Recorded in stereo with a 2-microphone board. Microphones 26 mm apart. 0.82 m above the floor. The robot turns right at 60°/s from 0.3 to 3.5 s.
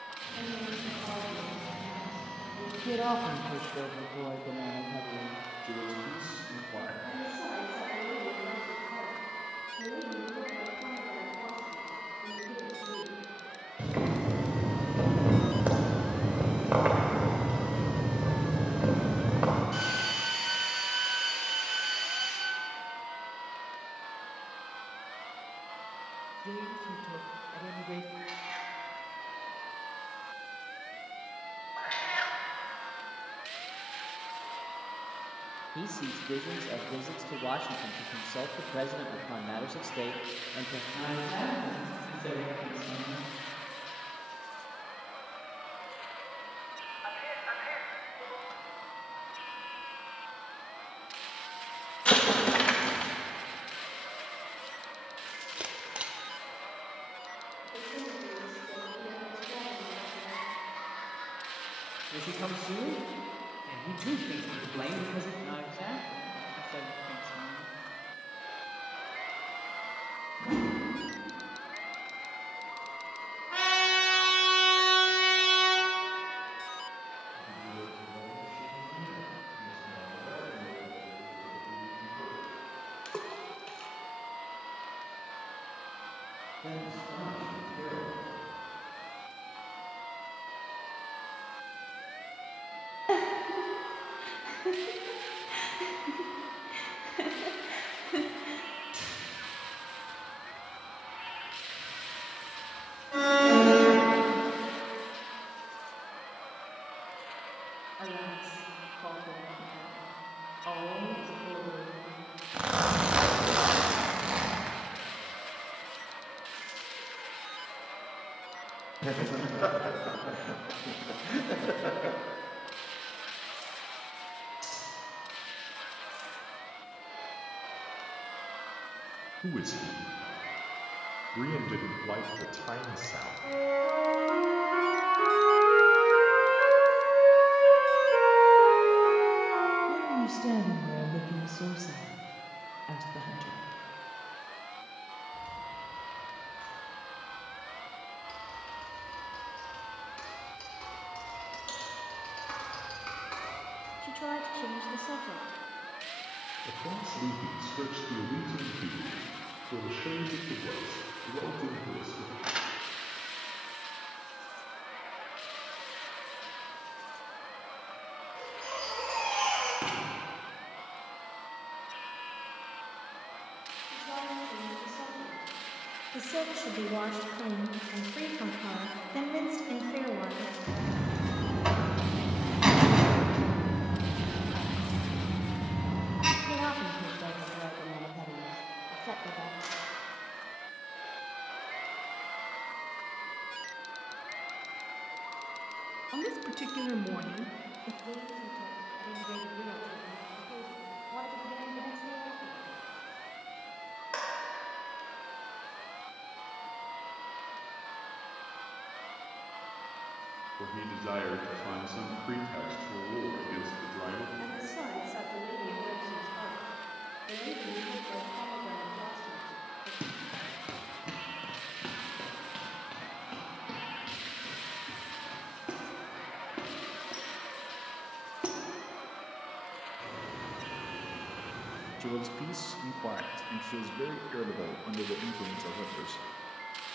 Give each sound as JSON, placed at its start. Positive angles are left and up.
{"t": 0.3, "sound": "a woman speaking", "azimuth_deg": -105, "distance_m": 2.5}
{"t": 2.9, "sound": "a woman speaking", "azimuth_deg": 40, "distance_m": 0.7}
{"t": 5.6, "sound": "a man speaking", "side_deg": -60, "distance_m": 1.5}
{"t": 7.0, "sound": "a woman speaking", "side_deg": 25, "distance_m": 2.0}
{"t": 13.8, "sound": "boiling", "side_deg": -85, "distance_m": 2.0}
{"t": 19.7, "sound": "a drill", "side_deg": 5, "distance_m": 3.0}
{"t": 26.4, "sound": "a woman speaking", "side_deg": -45, "distance_m": 0.7}
{"t": 28.1, "sound": "a cat meowing", "side_deg": -35, "distance_m": 1.1}
{"t": 31.8, "sound": "a cat meowing", "side_deg": 55, "distance_m": 0.6}
{"t": 35.8, "sound": "a man speaking", "side_deg": 25, "distance_m": 0.6}
{"t": 40.9, "sound": "a woman speaking", "side_deg": 70, "distance_m": 3.0}
{"t": 47.0, "sound": "a man speaking", "side_deg": 20, "distance_m": 1.2}
{"t": 52.0, "sound": "an explosion", "side_deg": 50, "distance_m": 0.8}
{"t": 55.5, "sound": "a camera shutter", "side_deg": -55, "distance_m": 0.5}
{"t": 57.6, "sound": "a woman speaking", "side_deg": 5, "distance_m": 3.5}
{"t": 60.2, "sound": "a giggle", "side_deg": 45, "distance_m": 2.5}
{"t": 62.1, "sound": "a man speaking", "side_deg": -40, "distance_m": 0.9}
{"t": 65.4, "sound": "a woman speaking", "side_deg": 40, "distance_m": 0.8}
{"t": 70.4, "sound": "a whoosh", "side_deg": -10, "distance_m": 2.5}
{"t": 73.5, "sound": "a trumpet", "side_deg": 85, "distance_m": 2.0}
{"t": 77.3, "sound": "a man speaking", "side_deg": -40, "distance_m": 4.0}
{"t": 83.0, "sound": "a splash", "side_deg": 35, "distance_m": 0.9}
{"t": 86.6, "sound": "a man speaking", "side_deg": 0, "distance_m": 4.0}
{"t": 93.1, "sound": "a giggle", "side_deg": 50, "distance_m": 0.8}
{"t": 98.9, "sound": "tearing paper", "side_deg": -45, "distance_m": 2.5}
{"t": 103.1, "sound": "an alarm", "side_deg": 20, "distance_m": 4.0}
{"t": 108.0, "sound": "a woman speaking", "side_deg": -30, "distance_m": 1.3}
{"t": 112.5, "sound": "a zipper", "side_deg": -50, "distance_m": 0.7}
{"t": 119.0, "sound": "laughter", "side_deg": 35, "distance_m": 0.6}
{"t": 124.6, "sound": "scissors", "side_deg": 5, "distance_m": 3.5}
{"t": 129.4, "sound": "a man speaking", "side_deg": -25, "distance_m": 0.7}
{"t": 133.4, "sound": "a flute", "side_deg": -15, "distance_m": 3.0}
{"t": 139.9, "sound": "a woman speaking", "side_deg": 15, "distance_m": 0.6}
{"t": 145.3, "sound": "keys jangling", "side_deg": -75, "distance_m": 1.5}
{"t": 148.2, "sound": "typing on a keyboard", "side_deg": 60, "distance_m": 2.0}
{"t": 154.0, "sound": "a woman speaking", "side_deg": 65, "distance_m": 0.7}
{"t": 156.7, "sound": "a man speaking", "side_deg": -35, "distance_m": 0.9}
{"t": 162.4, "sound": "crumpling", "side_deg": -40, "distance_m": 0.7}
{"t": 168.3, "sound": "a baby crying", "side_deg": 55, "distance_m": 3.0}
{"t": 169.8, "sound": "writing", "side_deg": -60, "distance_m": 1.5}
{"t": 173.8, "sound": "a woman speaking", "side_deg": 30, "distance_m": 3.5}
{"t": 176.1, "sound": "a woman speaking", "side_deg": -20, "distance_m": 1.0}
{"t": 180.7, "sound": "a buzzer", "side_deg": -25, "distance_m": 0.7}
{"t": 186.5, "sound": "a woman speaking", "side_deg": 25, "distance_m": 0.7}
{"t": 189.6, "sound": "crumpling", "side_deg": 5, "distance_m": 1.5}
{"t": 196.1, "sound": "a woman speaking", "side_deg": -20, "distance_m": 0.5}
{"t": 198.0, "sound": "a woman speaking", "side_deg": 35, "distance_m": 1.1}
{"t": 204.1, "sound": "a clap", "side_deg": 70, "distance_m": 2.5}
{"t": 210.6, "sound": "a man speaking", "side_deg": -45, "distance_m": 1.2}
{"t": 214.4, "sound": "a woman speaking", "side_deg": -15, "distance_m": 1.4}
{"t": 220.0, "sound": "running footsteps", "side_deg": -60, "distance_m": 1.5}
{"t": 225.7, "sound": "a squeak", "side_deg": -50, "distance_m": 1.1}
{"t": 230.0, "sound": "a hiss", "side_deg": 10, "distance_m": 2.5}
{"t": 232.0, "sound": "a man speaking", "side_deg": 15, "distance_m": 0.5}